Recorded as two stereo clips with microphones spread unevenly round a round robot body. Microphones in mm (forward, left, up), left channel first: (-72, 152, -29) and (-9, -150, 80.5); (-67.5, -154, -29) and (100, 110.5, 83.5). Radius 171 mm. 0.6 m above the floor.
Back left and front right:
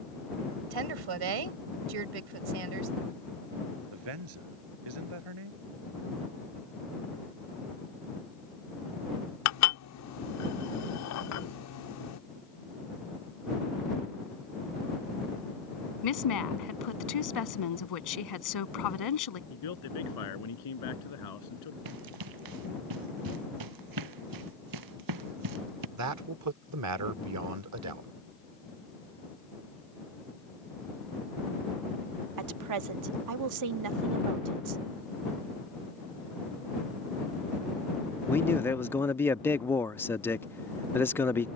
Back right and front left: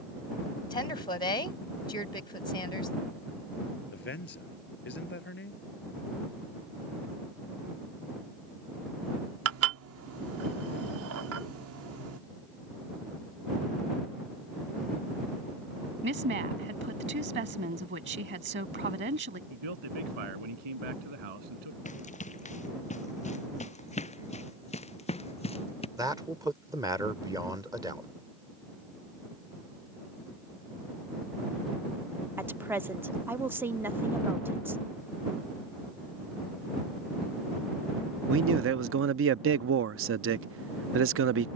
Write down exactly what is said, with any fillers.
Tenderfoot, eh? Jeered Bigfoot Sanders. Avenza. Isn't that her name? Miss Mapp had put the two specimens of which she had so providentially... He built a big fire when he came back to the house and took... That will put the matter beyond a doubt. At present, I will say nothing about it. We knew there was going to be a big war, said Dick, but it's going to be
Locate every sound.
0.7 s a woman speaking: 50° right
3.9 s a man speaking: 65° right
9.4 s dishes clattering: 115° left
16.0 s a woman speaking: 120° left
19.5 s a man speaking: 70° left
21.9 s running footsteps: 55° right; by 25.9 s 50° right
26.0 s a man speaking: 30° right
32.4 s a woman speaking: 40° right
38.3 s a man speaking: 105° left